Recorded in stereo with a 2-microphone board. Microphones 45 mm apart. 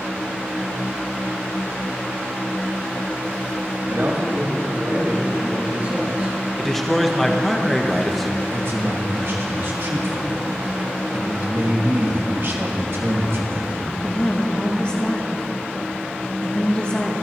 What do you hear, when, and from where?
3.9 s a man speaking: 70° right (ahead or behind), 1.8 m; by 6.3 s 40° right (ahead or behind), 4 m
6.6 s a man speaking: 5° left (ahead or behind), 1.3 m
8.5 s a man speaking: 60° right (ahead or behind), 1.7 m
14.0 s a woman speaking: 20° left (ahead or behind), 1.4 m